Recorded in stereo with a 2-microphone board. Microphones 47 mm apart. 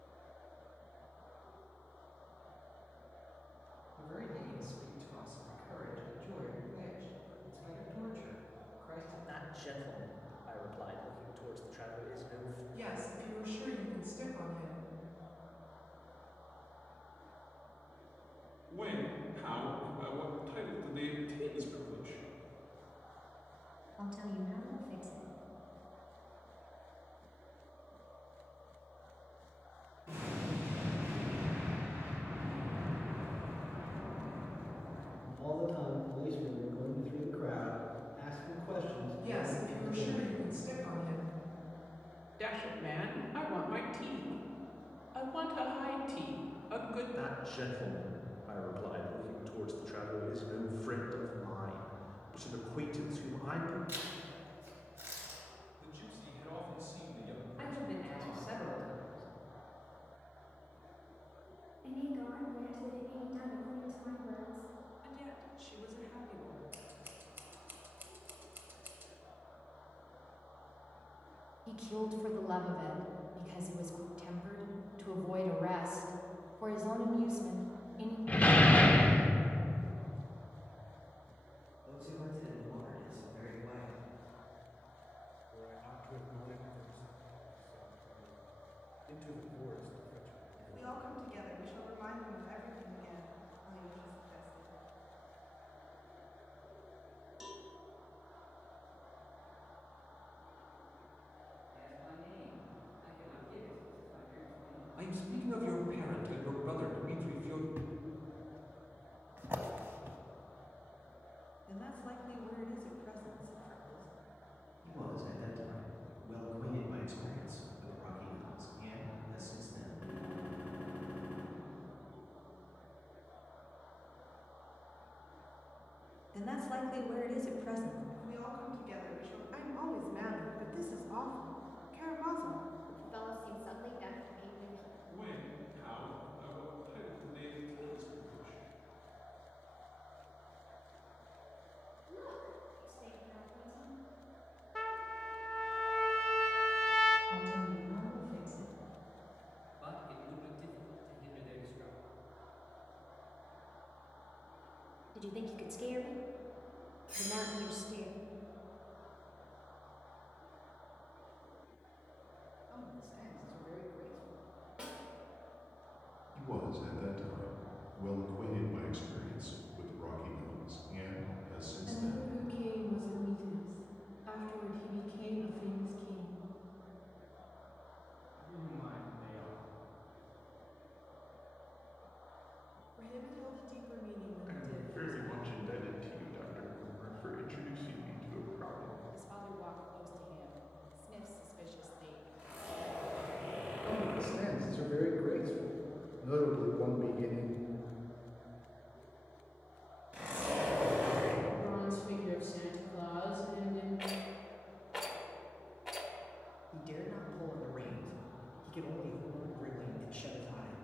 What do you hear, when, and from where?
4.0 s a man speaking: centre (ahead or behind), 2 m; by 9.2 s 70° right (ahead or behind), 5 m
9.3 s a man speaking: centre (ahead or behind), 0.9 m
12.7 s a woman speaking: 45° right (ahead or behind), 1.8 m
18.7 s a man speaking: 40° right (ahead or behind), 1.2 m
24.0 s a woman speaking: 20° right (ahead or behind), 1.4 m
30.1 s an explosion: 75° right (ahead or behind), 2 m
35.2 s a man speaking: 25° left (ahead or behind), 1.4 m
39.2 s a woman speaking: 40° right (ahead or behind), 2.5 m
42.4 s a woman speaking: 5° right (ahead or behind), 1.1 m
47.1 s a man speaking: 10° left (ahead or behind), 0.7 m
53.9 s a zipper: 60° right (ahead or behind), 1.5 m
55.8 s a man speaking: 60° right (ahead or behind), 1.7 m
57.6 s a man speaking: 15° left (ahead or behind), 1.3 m
61.8 s a woman speaking: 25° right (ahead or behind), 0.9 m
65.0 s a woman speaking: 5° right (ahead or behind), 1.1 m
66.7 s scissors: 50° right (ahead or behind), 0.6 m
71.7 s a woman speaking: 20° right (ahead or behind), 0.9 m
78.3 s a door slam: 30° left (ahead or behind), 0.5 m
81.9 s a man speaking: 30° right (ahead or behind), 1.4 m
85.5 s a man speaking: 30° left (ahead or behind), 0.9 m
90.6 s a woman speaking: 10° right (ahead or behind), 1.4 m
97.4 s a cowbell: 10° right (ahead or behind), 0.6 m
101.7 s a man speaking: 30° right (ahead or behind), 1.9 m
105.0 s a man speaking: 40° right (ahead or behind), 1.1 m
107.8 s a thud: 50° right (ahead or behind), 0.5 m
111.7 s a woman speaking: 30° left (ahead or behind), 0.9 m
114.8 s a man speaking: 65° right (ahead or behind), 2.5 m
120.0 s a gunshot: 40° right (ahead or behind), 1.1 m
126.3 s a woman speaking: 10° left (ahead or behind), 0.8 m
128.1 s a woman speaking: 20° right (ahead or behind), 1.5 m
129.5 s a woman speaking: 35° right (ahead or behind), 0.8 m
132.9 s a woman speaking: 30° left (ahead or behind), 1.0 m
135.1 s a man speaking: 30° right (ahead or behind), 1.2 m
142.1 s a woman speaking: 35° right (ahead or behind), 1.1 m
144.8 s a trumpet: 5° left (ahead or behind), 0.5 m
147.3 s a woman speaking: 50° right (ahead or behind), 1.8 m
149.8 s a man speaking: 10° right (ahead or behind), 1.3 m
155.2 s a woman speaking: 10° right (ahead or behind), 0.8 m
157.1 s a bell: 25° right (ahead or behind), 1.8 m
162.7 s a man speaking: 20° right (ahead or behind), 1.1 m
164.8 s a snare drum: 20° right (ahead or behind), 1.0 m
166.3 s a man speaking: 30° right (ahead or behind), 1.5 m
171.9 s a woman speaking: 15° left (ahead or behind), 0.9 m
178.4 s a man speaking: 55° right (ahead or behind), 1.7 m
183.0 s a woman speaking: 25° right (ahead or behind), 1.1 m
184.5 s a man speaking: 20° left (ahead or behind), 0.9 m
189.1 s a woman speaking: 10° right (ahead or behind), 0.8 m
192.4 s a zipper: 30° right (ahead or behind), 1.4 m
193.8 s a man speaking: 25° left (ahead or behind), 1.2 m
200.1 s a zipper: 30° right (ahead or behind), 1.3 m
201.4 s a woman speaking: 30° left (ahead or behind), 1.0 m
204.0 s a rattle: 5° right (ahead or behind), 0.6 m
206.7 s a man speaking: 20° left (ahead or behind), 1.1 m